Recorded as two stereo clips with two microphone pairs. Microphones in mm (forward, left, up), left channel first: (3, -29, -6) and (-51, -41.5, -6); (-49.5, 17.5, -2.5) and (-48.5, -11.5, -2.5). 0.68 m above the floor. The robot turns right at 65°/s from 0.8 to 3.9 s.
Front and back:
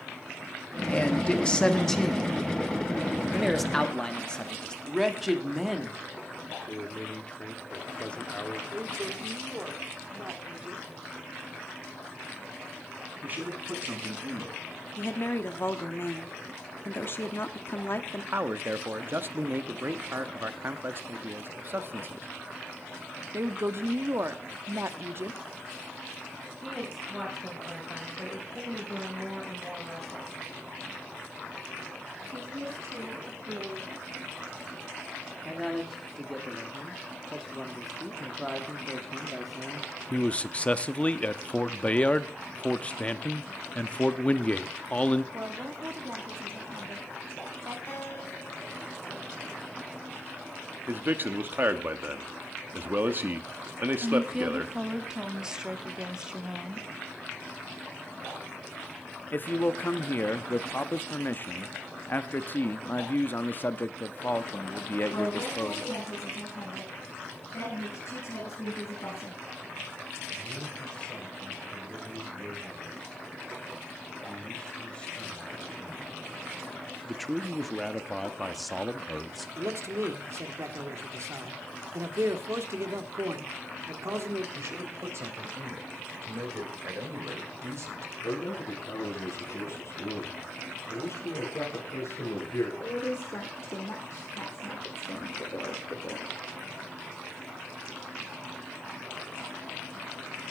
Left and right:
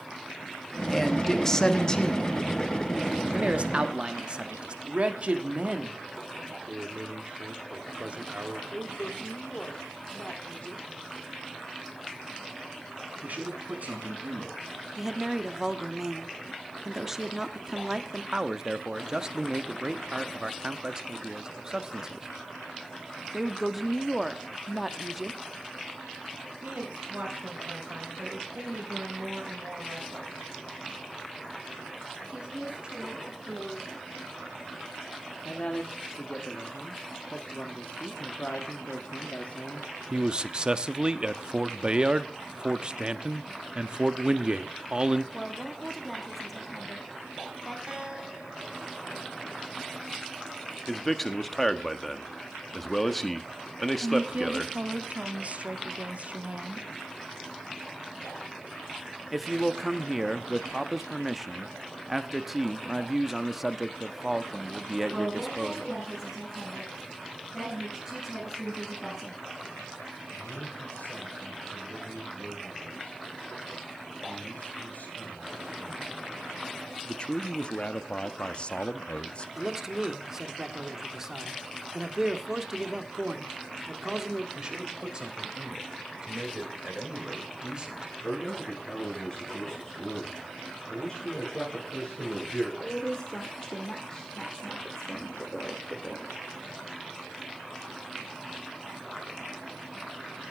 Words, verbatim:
And Dick seventeen. Premier is outlining seventeen. Wretched men. He should have put something in there. He had married a vulgar man, and though she had not become like them... Powers, therefore, justly make a great part of our complex ideas of substances. They would go to New York, not Egypt. He was watchful for a time, but it was only growing more and more restless. He used to feel... I managed to get rid of him, touched one of his feet, and tried to embrace him by saying... He was successively at Fort Bayard, Fort Stanton, and Fort Wingate, all in... Well, don't go to His vixen was tired by then, as well as he, and they slept Can you feel together. The colored tones strike against your hand? If you will come here, with Papa's permission, after tea, my views on the subject of Falkland will be at your disposal. The treaty was ratified by solemn oaths. It looks to me, said Bethel to the side, that if we are forced to give up corn, that causing it... We should have put something in it to make it, at any rate, decent. There are going to be colonies of forces rule. I wish we had got the place to live here. It is just too much. That's not the same for the rest of the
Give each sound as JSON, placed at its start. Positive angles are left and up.
{"t": 0.9, "sound": "a man speaking", "azimuth_deg": 15, "distance_m": 1.1}
{"t": 3.3, "sound": "a man speaking", "azimuth_deg": -95, "distance_m": 1.1}
{"t": 4.9, "sound": "a man speaking", "azimuth_deg": -80, "distance_m": 1.5}
{"t": 6.7, "sound": "a man speaking", "azimuth_deg": -55, "distance_m": 1.4}
{"t": 8.7, "sound": "a woman speaking", "azimuth_deg": 130, "distance_m": 2.0}
{"t": 13.2, "sound": "a man speaking", "azimuth_deg": -110, "distance_m": 5.0}
{"t": 15.0, "sound": "a woman speaking", "azimuth_deg": -15, "distance_m": 1.1}
{"t": 18.3, "sound": "a man speaking", "azimuth_deg": -145, "distance_m": 0.7}
{"t": 23.3, "sound": "a woman speaking", "azimuth_deg": -170, "distance_m": 1.0}
{"t": 26.6, "sound": "a woman speaking", "azimuth_deg": -80, "distance_m": 4.0}
{"t": 32.3, "sound": "a woman speaking", "azimuth_deg": -140, "distance_m": 6.5}
{"t": 35.5, "sound": "a man speaking", "azimuth_deg": 100, "distance_m": 1.3}
{"t": 40.1, "sound": "a man speaking", "azimuth_deg": -45, "distance_m": 0.7}
{"t": 45.3, "sound": "a woman speaking", "azimuth_deg": 180, "distance_m": 1.5}
{"t": 47.9, "sound": "a guitar", "azimuth_deg": -25, "distance_m": 4.5}
{"t": 50.9, "sound": "a man speaking", "azimuth_deg": 175, "distance_m": 1.1}
{"t": 54.0, "sound": "a woman speaking", "azimuth_deg": -95, "distance_m": 1.2}
{"t": 59.3, "sound": "a man speaking", "azimuth_deg": -5, "distance_m": 0.7}
{"t": 65.1, "sound": "a woman speaking", "azimuth_deg": -5, "distance_m": 8.0}
{"t": 70.3, "sound": "a man speaking", "azimuth_deg": 80, "distance_m": 4.0}
{"t": 77.0, "sound": "a man speaking", "azimuth_deg": 105, "distance_m": 0.8}
{"t": 79.6, "sound": "a man speaking", "azimuth_deg": -155, "distance_m": 1.5}
{"t": 84.5, "sound": "a man speaking", "azimuth_deg": -145, "distance_m": 3.5}
{"t": 88.2, "sound": "a man speaking", "azimuth_deg": 30, "distance_m": 8.5}
{"t": 92.8, "sound": "a woman speaking", "azimuth_deg": 35, "distance_m": 2.0}